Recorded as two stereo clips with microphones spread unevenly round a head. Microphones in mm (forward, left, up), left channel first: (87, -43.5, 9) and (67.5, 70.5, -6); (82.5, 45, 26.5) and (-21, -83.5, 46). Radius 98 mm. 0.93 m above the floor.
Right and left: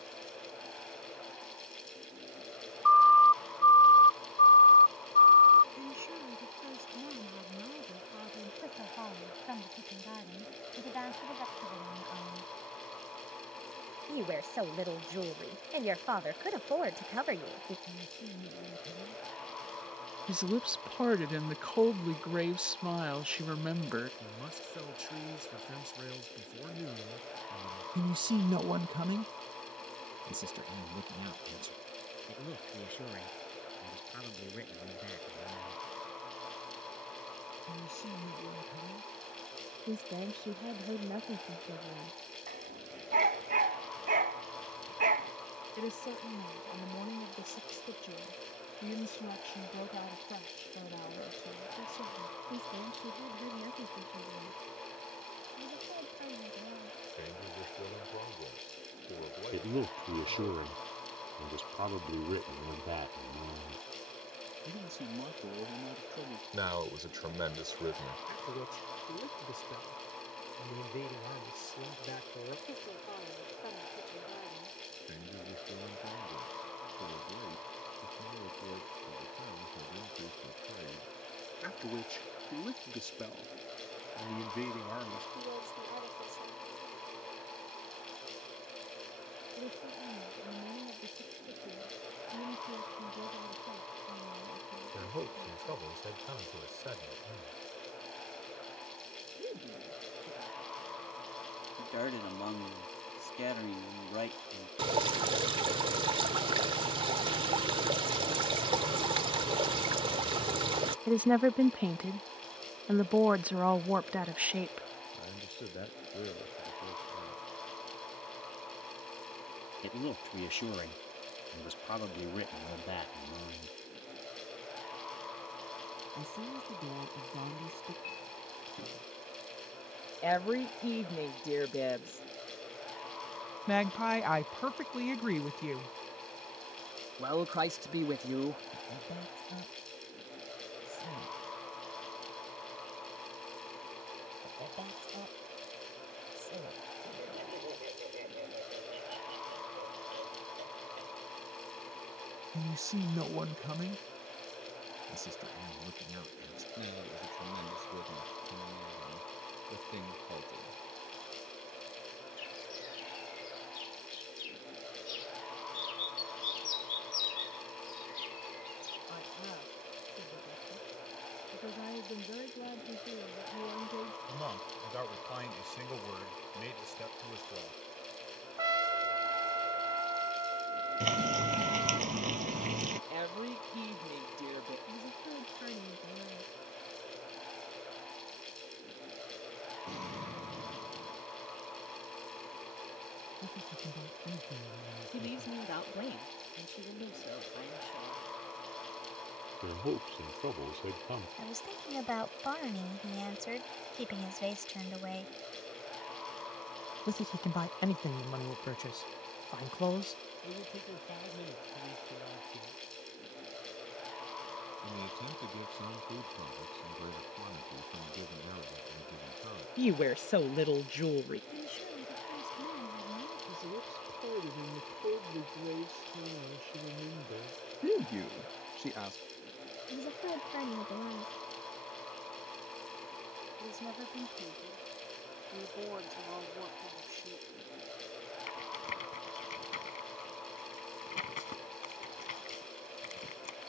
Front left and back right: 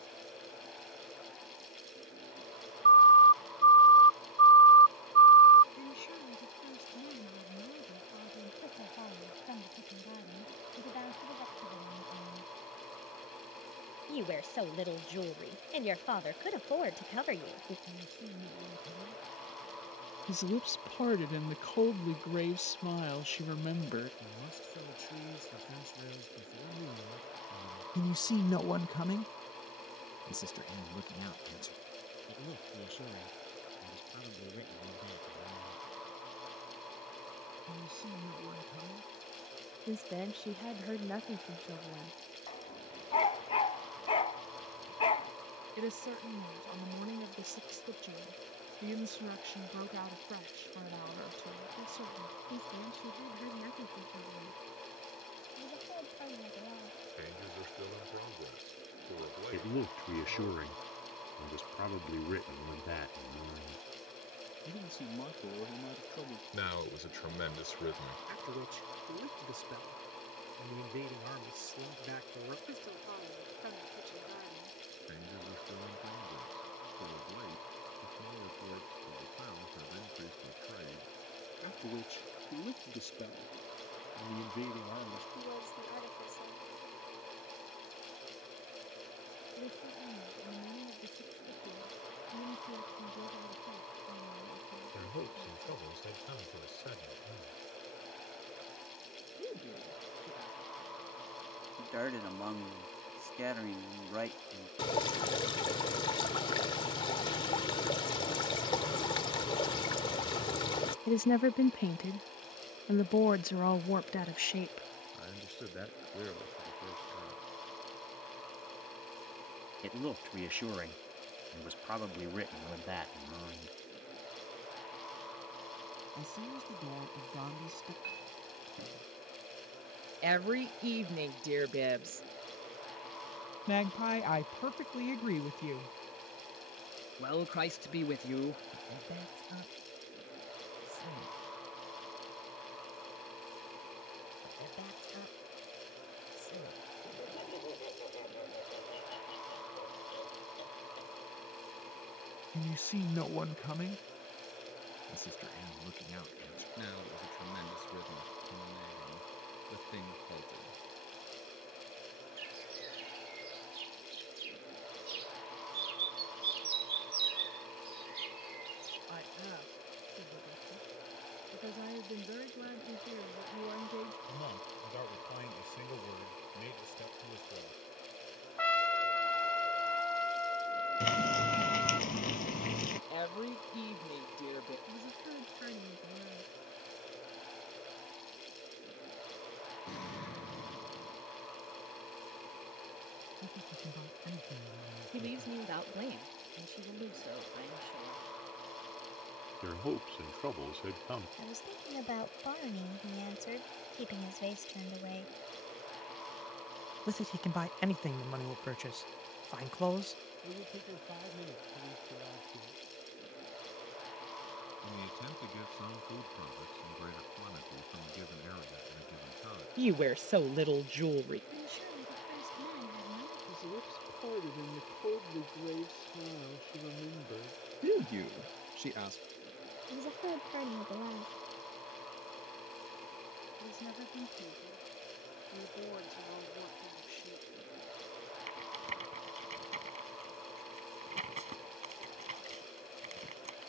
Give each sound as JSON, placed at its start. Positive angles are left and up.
{"t": 2.9, "sound": "a siren", "azimuth_deg": -170}
{"t": 5.8, "sound": "a woman speaking", "azimuth_deg": 35}
{"t": 8.6, "sound": "a woman speaking", "azimuth_deg": 5}
{"t": 14.1, "sound": "a woman speaking", "azimuth_deg": 50}
{"t": 17.9, "sound": "a man speaking", "azimuth_deg": -70}
{"t": 20.3, "sound": "a woman speaking", "azimuth_deg": 25}
{"t": 24.2, "sound": "a man speaking", "azimuth_deg": 15}
{"t": 27.9, "sound": "a man speaking", "azimuth_deg": 100}
{"t": 32.3, "sound": "a man speaking", "azimuth_deg": -5}
{"t": 37.7, "sound": "a man speaking", "azimuth_deg": -65}
{"t": 39.9, "sound": "a woman speaking", "azimuth_deg": 140}
{"t": 42.5, "sound": "a dog barking", "azimuth_deg": 115}
{"t": 45.8, "sound": "a woman speaking", "azimuth_deg": -120}
{"t": 52.5, "sound": "a woman speaking", "azimuth_deg": 85}
{"t": 55.6, "sound": "a woman speaking", "azimuth_deg": 120}
{"t": 57.2, "sound": "a man speaking", "azimuth_deg": -120}
{"t": 59.5, "sound": "a man speaking", "azimuth_deg": 65}
{"t": 64.7, "sound": "a man speaking", "azimuth_deg": 105}
{"t": 66.5, "sound": "a man speaking", "azimuth_deg": 45}
{"t": 68.3, "sound": "a man speaking", "azimuth_deg": -130}
{"t": 72.7, "sound": "a woman speaking", "azimuth_deg": -145}
{"t": 75.1, "sound": "a man speaking", "azimuth_deg": -115}
{"t": 81.6, "sound": "a man speaking", "azimuth_deg": 0}
{"t": 85.3, "sound": "a woman speaking", "azimuth_deg": 90}
{"t": 89.6, "sound": "a woman speaking", "azimuth_deg": 85}
{"t": 94.9, "sound": "a man speaking", "azimuth_deg": 40}
{"t": 99.4, "sound": "a man speaking", "azimuth_deg": 130}
{"t": 101.8, "sound": "a man speaking", "azimuth_deg": -50}
{"t": 104.8, "sound": "dripping", "azimuth_deg": 115}
{"t": 111.1, "sound": "a woman speaking", "azimuth_deg": 25}
{"t": 115.1, "sound": "a man speaking", "azimuth_deg": -40}
{"t": 119.8, "sound": "a man speaking", "azimuth_deg": -45}
{"t": 126.2, "sound": "a woman speaking", "azimuth_deg": 160}
{"t": 128.0, "sound": "a clink", "azimuth_deg": -110}
{"t": 130.2, "sound": "a woman speaking", "azimuth_deg": -160}
{"t": 133.7, "sound": "a woman speaking", "azimuth_deg": 10}
{"t": 137.2, "sound": "a man speaking", "azimuth_deg": 45}
{"t": 138.7, "sound": "a woman speaking", "azimuth_deg": -110}
{"t": 144.4, "sound": "a woman speaking", "azimuth_deg": 65}
{"t": 147.0, "sound": "laughter", "azimuth_deg": 115}
{"t": 152.5, "sound": "a man speaking", "azimuth_deg": 110}
{"t": 156.8, "sound": "a man speaking", "azimuth_deg": 80}
{"t": 162.4, "sound": "a bird", "azimuth_deg": -100}
{"t": 169.1, "sound": "a woman speaking", "azimuth_deg": -115}
{"t": 174.3, "sound": "a man speaking", "azimuth_deg": 15}
{"t": 178.6, "sound": "a trumpet", "azimuth_deg": 120}
{"t": 181.0, "sound": "frying", "azimuth_deg": 100}
{"t": 183.1, "sound": "a woman speaking", "azimuth_deg": 105}
{"t": 184.9, "sound": "a woman speaking", "azimuth_deg": -105}
{"t": 189.9, "sound": "an explosion", "azimuth_deg": 85}
{"t": 193.4, "sound": "a man speaking", "azimuth_deg": -135}
{"t": 195.1, "sound": "a woman speaking", "azimuth_deg": -90}
{"t": 199.6, "sound": "a man speaking", "azimuth_deg": 145}
{"t": 201.4, "sound": "a woman speaking", "azimuth_deg": 5}
{"t": 207.1, "sound": "a man speaking", "azimuth_deg": -30}
{"t": 210.4, "sound": "a man speaking", "azimuth_deg": -60}
{"t": 214.8, "sound": "a man speaking", "azimuth_deg": 65}
{"t": 219.8, "sound": "a woman speaking", "azimuth_deg": -80}
{"t": 221.5, "sound": "a woman speaking", "azimuth_deg": -110}
{"t": 223.5, "sound": "a woman speaking", "azimuth_deg": 120}
{"t": 227.8, "sound": "a man speaking", "azimuth_deg": -175}
{"t": 229.9, "sound": "a woman speaking", "azimuth_deg": -90}
{"t": 233.6, "sound": "a woman speaking", "azimuth_deg": 35}
{"t": 238.5, "sound": "a rattle", "azimuth_deg": -80}